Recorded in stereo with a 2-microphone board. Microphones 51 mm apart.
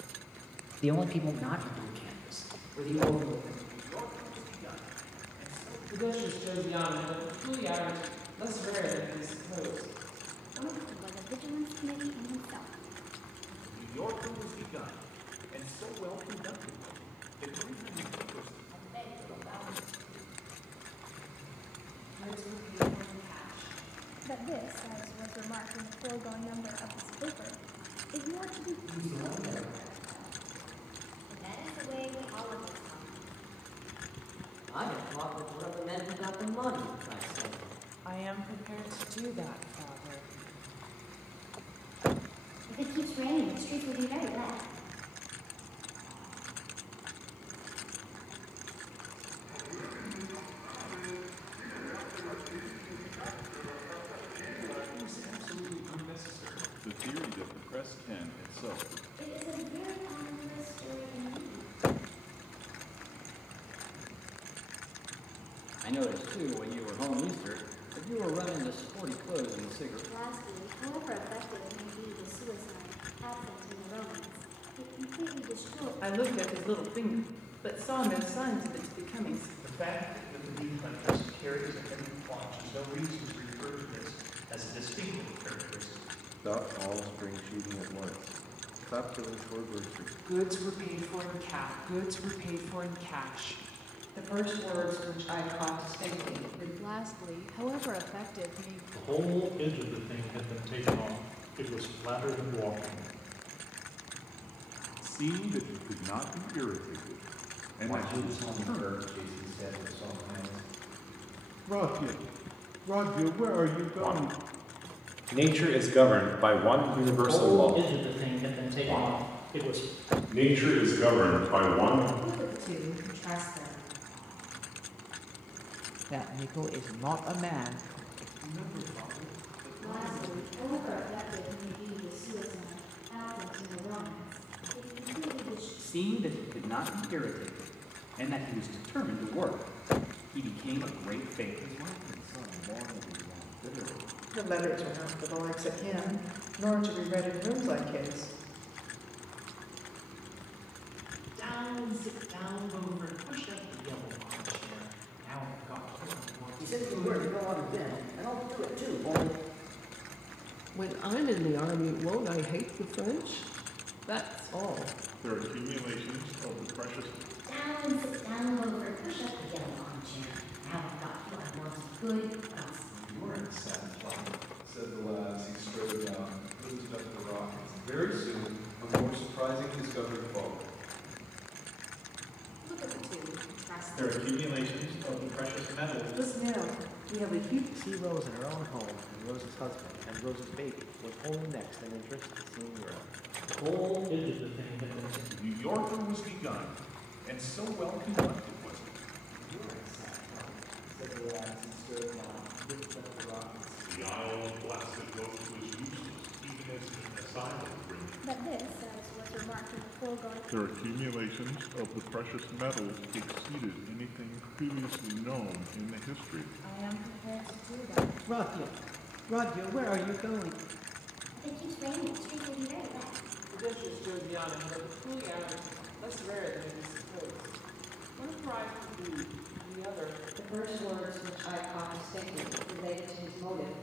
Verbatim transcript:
The only people not on campus were the overlooked. Traditions shows the honor that truly average, less rare than it is supposed. One of them was a vigilance committee in himself. New Yorker was begun, and so well conducted that the reason the papers begged to allow it. Words would be more than cash. But this, as was remarked in the foregoing number of this paper, is more to be considered. And that is the way we all of us come. I had thought that one of the men got the money, I said. I am prepared to do that, Father. If it keeps raining, the streets will be very wet. It is absolutely unnecessary. The theory that the press can itself. It is a very ominous story indeed. I noticed, too, when you were home Easter, that you were running the sporty clothes and the cigarette. Lastly, however effective it may be to suicide, absent in the Romans, it completely destroyed. I looked at his little finger, but saw no signs of its becoming. The fact that the bee hunters carry a heavy watch is no reason to refer to this as a distinctive characteristic. Not all spring shooting at once. Stop killing shorebirds for goods were paid for in cash. Goods were paid for in cash. The first words which I caught distinctly. Lastly, however effective may be. The whole edge of the thing had been taken off. It was flatter than walking. Seeing that you could not be irritated, and why should this on her, Jason said with soft hands. Roger, Roger, where are you going? Nature is governed by one universal law. The whole edge of the thing had been taken off. It was. Nature is governed by one. Look at the two, contrast them. That Nico is not a man. Remember, Father. Lastly, however effective may be the suicide, absent in the Romans, seeing that he could not be irritated, and that he was determined to work, he became a great favorite. His wife and son long and bitterly. The letters are not for the likes of him, nor to be read in rooms like his. Down, sit down, over, push up the yellow armchair. Now I've got he said you were to go on a bed, and I'll do it too, boy. When I'm in the army, won't I hate the French? That's all. There are accumulations of the precious. Down, sit down, over, push up the yellow armchair. Now I've got what I want, good gospel. You weren't satisfied, said the lad as he strode down, lifted up the rockets. Very soon, a more surprising discovery followed. Look at the two. There are accumulations of the precious metals. Listen now, we have a heap to see Rose in her own home, and Rose's husband, and Rose's baby was only next in interest to seeing Europe. The whole edge of the thing that was New Yorker was begun, and so well conducted was it. You're exactly, said the lad as he stood down, lifted up the rockets. The Isle of Blasted Hope was useless, even as an asylum bring. But this, as was remarked in the foregoing. Their accumulations of the precious metals exceeded anything previously known in the history. I am prepared to do that. Roger, Roger, where are you going? If it keeps raining, the streets will be very wet. Traditions shows the honor that the truly average, less rare than it is supposed. One prize would be, and the other. The first words which I caught distinctly related to his motive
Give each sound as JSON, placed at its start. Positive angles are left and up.
{"t": 0.8, "sound": "a man speaking", "side_deg": 15, "distance_m": 0.5}
{"t": 3.6, "sound": "a man speaking", "side_deg": -50, "distance_m": 1.8}
{"t": 5.9, "sound": "a woman speaking", "side_deg": -80, "distance_m": 3.5}
{"t": 10.9, "sound": "a woman speaking", "side_deg": -25, "distance_m": 0.8}
{"t": 13.7, "sound": "a man speaking", "side_deg": 35, "distance_m": 1.0}
{"t": 18.7, "sound": "a woman speaking", "side_deg": -30, "distance_m": 3.0}
{"t": 22.1, "sound": "a woman speaking", "side_deg": -55, "distance_m": 4.0}
{"t": 24.2, "sound": "a woman speaking", "side_deg": 45, "distance_m": 0.7}
{"t": 28.9, "sound": "a man speaking", "side_deg": -50, "distance_m": 4.5}
{"t": 31.3, "sound": "a woman speaking", "side_deg": -20, "distance_m": 2.5}
{"t": 34.7, "sound": "a man speaking", "side_deg": 0, "distance_m": 1.6}
{"t": 38.0, "sound": "a woman speaking", "side_deg": -5, "distance_m": 0.7}
{"t": 42.7, "sound": "a woman speaking", "side_deg": -50, "distance_m": 2.5}
{"t": 49.5, "sound": "a man speaking", "side_deg": -70, "distance_m": 4.0}
{"t": 54.9, "sound": "a man speaking", "side_deg": -70, "distance_m": 2.5}
{"t": 56.8, "sound": "a man speaking", "side_deg": 25, "distance_m": 0.7}
{"t": 59.2, "sound": "a woman speaking", "side_deg": -65, "distance_m": 4.0}
{"t": 65.8, "sound": "a man speaking", "side_deg": 20, "distance_m": 0.9}
{"t": 70.1, "sound": "a woman speaking", "side_deg": 45, "distance_m": 1.2}
{"t": 76.0, "sound": "a woman speaking", "side_deg": 25, "distance_m": 1.1}
{"t": 79.6, "sound": "a man speaking", "side_deg": -40, "distance_m": 3.0}
{"t": 86.4, "sound": "a man speaking", "side_deg": 15, "distance_m": 0.8}
{"t": 90.3, "sound": "a woman speaking", "side_deg": -15, "distance_m": 1.5}
{"t": 91.9, "sound": "a woman speaking", "side_deg": -15, "distance_m": 0.8}
{"t": 94.2, "sound": "a woman speaking", "side_deg": -50, "distance_m": 3.5}
{"t": 96.8, "sound": "a woman speaking", "side_deg": -15, "distance_m": 0.6}
{"t": 98.9, "sound": "a man speaking", "side_deg": 20, "distance_m": 1.9}
{"t": 105.0, "sound": "a man speaking", "side_deg": 55, "distance_m": 0.7}
{"t": 107.8, "sound": "a man speaking", "side_deg": -45, "distance_m": 4.5}
{"t": 111.7, "sound": "a man speaking", "side_deg": -50, "distance_m": 0.6}
{"t": 114.0, "sound": "a man speaking", "side_deg": -10, "distance_m": 1.0}
{"t": 117.2, "sound": "a man speaking", "side_deg": -60, "distance_m": 2.0}
{"t": 118.8, "sound": "a man speaking", "side_deg": -35, "distance_m": 4.0}
{"t": 122.2, "sound": "a woman speaking", "side_deg": -75, "distance_m": 4.0}
{"t": 126.1, "sound": "a woman speaking", "side_deg": -20, "distance_m": 0.5}
{"t": 128.4, "sound": "a man speaking", "side_deg": -75, "distance_m": 2.5}
{"t": 129.8, "sound": "a woman speaking", "side_deg": -70, "distance_m": 4.5}
{"t": 135.8, "sound": "a man speaking", "side_deg": 20, "distance_m": 1.2}
{"t": 141.6, "sound": "a man speaking", "side_deg": -40, "distance_m": 0.9}
{"t": 144.3, "sound": "a woman speaking", "side_deg": -10, "distance_m": 1.5}
{"t": 151.1, "sound": "a woman speaking", "side_deg": -25, "distance_m": 2.5}
{"t": 156.6, "sound": "a man speaking", "side_deg": -45, "distance_m": 1.8}
{"t": 160.8, "sound": "a woman speaking", "side_deg": 40, "distance_m": 0.5}
{"t": 165.2, "sound": "a man speaking", "side_deg": -10, "distance_m": 1.1}
{"t": 167.3, "sound": "a woman speaking", "side_deg": -20, "distance_m": 3.5}
{"t": 172.9, "sound": "a man speaking", "side_deg": -40, "distance_m": 3.5}
{"t": 177.8, "sound": "a man speaking", "side_deg": -55, "distance_m": 3.5}
{"t": 182.6, "sound": "a woman speaking", "side_deg": -10, "distance_m": 2.0}
{"t": 184.0, "sound": "a man speaking", "side_deg": 5, "distance_m": 2.5}
{"t": 186.1, "sound": "a woman speaking", "side_deg": -55, "distance_m": 1.7}
{"t": 187.7, "sound": "a man speaking", "side_deg": 10, "distance_m": 0.5}
{"t": 193.5, "sound": "a man speaking", "side_deg": -75, "distance_m": 1.4}
{"t": 195.3, "sound": "a man speaking", "side_deg": 10, "distance_m": 1.5}
{"t": 199.3, "sound": "a man speaking", "side_deg": -55, "distance_m": 2.0}
{"t": 203.9, "sound": "a man speaking", "side_deg": -50, "distance_m": 4.0}
{"t": 208.2, "sound": "a woman speaking", "side_deg": 30, "distance_m": 0.8}
{"t": 210.5, "sound": "a man speaking", "side_deg": -45, "distance_m": 0.6}
{"t": 216.6, "sound": "a woman speaking", "side_deg": 40, "distance_m": 1.3}
{"t": 218.3, "sound": "a man speaking", "side_deg": -5, "distance_m": 0.6}
{"t": 221.3, "sound": "a woman speaking", "side_deg": -15, "distance_m": 3.5}
{"t": 223.5, "sound": "a woman speaking", "side_deg": -50, "distance_m": 1.2}
{"t": 230.4, "sound": "a woman speaking", "side_deg": -55, "distance_m": 1.7}